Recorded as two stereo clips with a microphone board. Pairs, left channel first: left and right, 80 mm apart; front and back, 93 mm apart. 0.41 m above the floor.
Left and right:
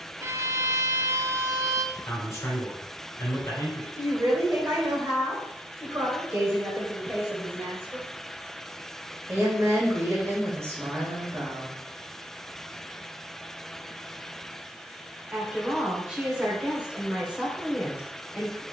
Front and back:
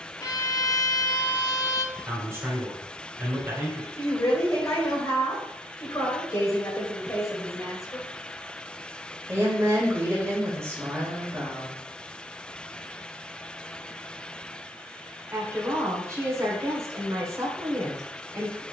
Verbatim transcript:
I'm strangled. And with the handkerchief. Do you really think I know how? He cried, gazing up into the face of his master. The young man greeted him with a smile and bow. After all, she is our guest and my suppliant, and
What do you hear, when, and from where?
0.2 s a violin: 45° right, 0.5 m
1.9 s a man speaking: 125° left, 2 m
4.0 s a woman speaking: 45° right, 1.7 m
9.3 s a woman speaking: 130° right, 1.8 m
15.3 s a woman speaking: 155° right, 1.1 m